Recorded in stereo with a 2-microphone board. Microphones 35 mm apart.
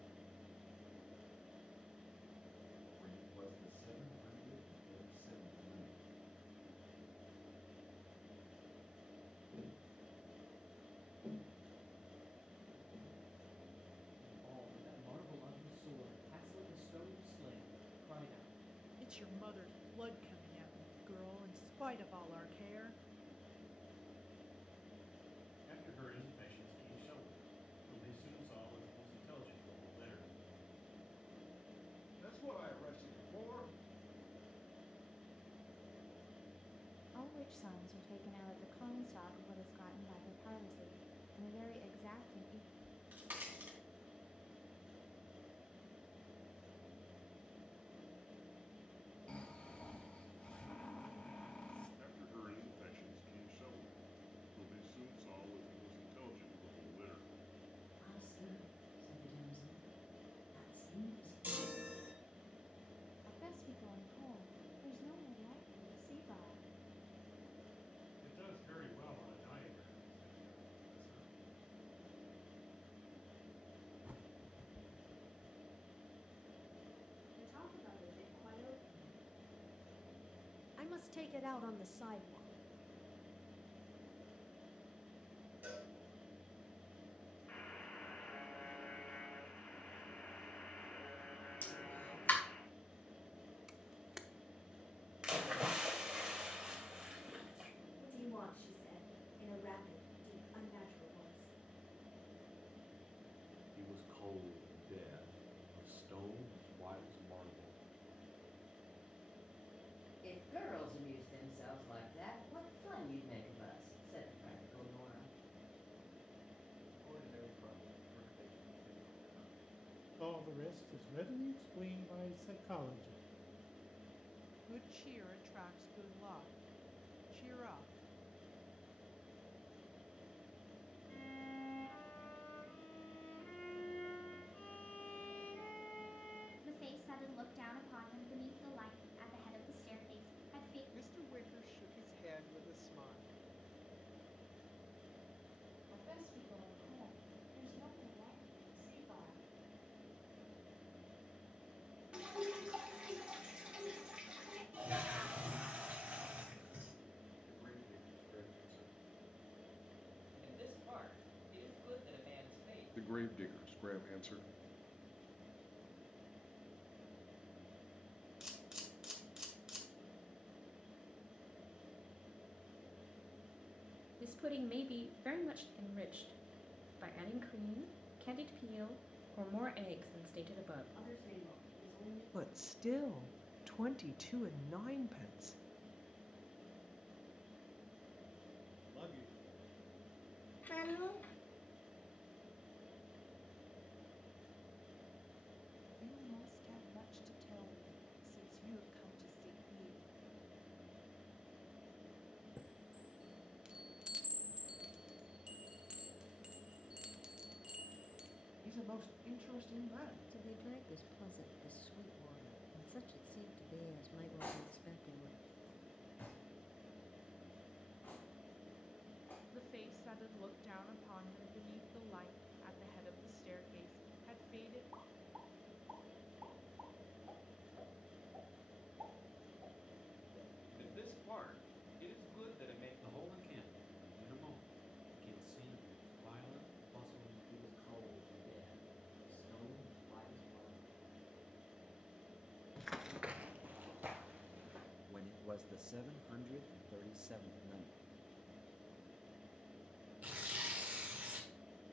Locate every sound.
2.9 s a man speaking: 75° left (ahead or behind), 4.5 m
9.5 s tapping: 55° right (ahead or behind), 2.5 m
14.2 s a man speaking: 60° right (ahead or behind), 1.3 m
19.0 s a woman speaking: 30° right (ahead or behind), 0.6 m
25.7 s a man speaking: 50° left (ahead or behind), 3.5 m
32.2 s a man speaking: 50° left (ahead or behind), 1.5 m
37.1 s a woman speaking: 15° left (ahead or behind), 0.6 m
42.8 s a crack: 85° right, 3 m
49.3 s snoring: 35° left (ahead or behind), 0.9 m
52.0 s a man speaking: 30° right (ahead or behind), 1.3 m
58.0 s a woman speaking: 50° left (ahead or behind), 5 m
61.4 s a chime: 70° right (ahead or behind), 2 m
63.3 s a woman speaking: 25° left (ahead or behind), 0.7 m
68.2 s a man speaking: 75° left (ahead or behind), 5.5 m
74.0 s a bird: 50° right (ahead or behind), 0.9 m
77.4 s a woman speaking: 35° right (ahead or behind), 1.8 m
80.8 s a woman speaking: 10° right (ahead or behind), 0.7 m
85.6 s a cowbell: 75° right (ahead or behind), 3.5 m
87.5 s a buzzer: 55° left (ahead or behind), 5.5 m
91.6 s a pop: 65° left (ahead or behind), 1.6 m
93.7 s a camera shutter: 15° right (ahead or behind), 0.7 m
95.2 s a splash: 30° right (ahead or behind), 3 m
98.0 s a woman speaking: 70° left (ahead or behind), 4.5 m
103.8 s a man speaking: 65° right (ahead or behind), 1.3 m
110.2 s a woman speaking: 25° left (ahead or behind), 2.0 m
116.9 s a man speaking: 75° right (ahead or behind), 2.5 m
120.2 s a man speaking: centre (ahead or behind), 0.6 m
124.7 s a woman speaking: 20° right (ahead or behind), 0.5 m
131.1 s a violin: 55° left (ahead or behind), 6 m
136.6 s a woman speaking: 5° left (ahead or behind), 1.5 m
140.9 s a woman speaking: centre (ahead or behind), 0.7 m
145.9 s a woman speaking: 60° right (ahead or behind), 4 m
152.1 s dripping: 35° right (ahead or behind), 1.5 m
154.7 s a toilet flushing: 65° right (ahead or behind), 4 m
157.4 s a man speaking: 70° left (ahead or behind), 5 m
160.3 s a man speaking: 60° right (ahead or behind), 3.5 m
162.9 s a man speaking: 30° left (ahead or behind), 0.8 m
168.4 s a camera shutter: 20° right (ahead or behind), 2.5 m
174.2 s a woman speaking: 45° right (ahead or behind), 1.0 m
180.9 s a woman speaking: 60° left (ahead or behind), 4.5 m
182.3 s a woman speaking: 15° right (ahead or behind), 0.6 m
188.8 s a man speaking: 20° right (ahead or behind), 0.9 m
190.6 s a child speaking: 60° left (ahead or behind), 0.5 m
195.9 s a woman speaking: 10° left (ahead or behind), 0.9 m
202.6 s a chime: 25° right (ahead or behind), 0.7 m
208.6 s a man speaking: 45° right (ahead or behind), 1.0 m
210.3 s a woman speaking: 40° left (ahead or behind), 0.6 m
214.4 s cutlery clinking: 70° left (ahead or behind), 3 m
219.5 s a woman speaking: centre (ahead or behind), 0.6 m
224.9 s a pop: 75° right (ahead or behind), 4.5 m
230.7 s a man speaking: 50° left (ahead or behind), 1.4 m
233.0 s a man speaking: 25° right (ahead or behind), 1.7 m
237.5 s a man speaking: 60° left (ahead or behind), 5.5 m
242.8 s running footsteps: 20° left (ahead or behind), 0.7 m; by 244.9 s 75° right (ahead or behind), 3 m
245.1 s a man speaking: 25° right (ahead or behind), 0.5 m
250.2 s tearing paper: 55° right (ahead or behind), 1.9 m